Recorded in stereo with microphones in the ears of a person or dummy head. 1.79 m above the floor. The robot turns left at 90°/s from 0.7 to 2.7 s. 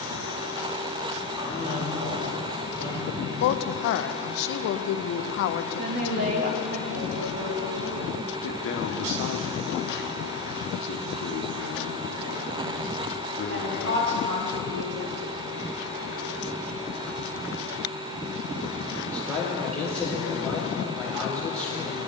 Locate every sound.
1.4 s a man speaking: 20° right, 3.5 m; by 3.3 s 140° right, 3.5 m
3.4 s a woman speaking: 65° left (ahead or behind), 0.6 m
5.8 s a woman speaking: 55° right (ahead or behind), 0.6 m
8.4 s a man speaking: 65° left (ahead or behind), 1.1 m
13.5 s a woman speaking: 60° right (ahead or behind), 1.6 m
19.1 s a man speaking: 10° left (ahead or behind), 1.0 m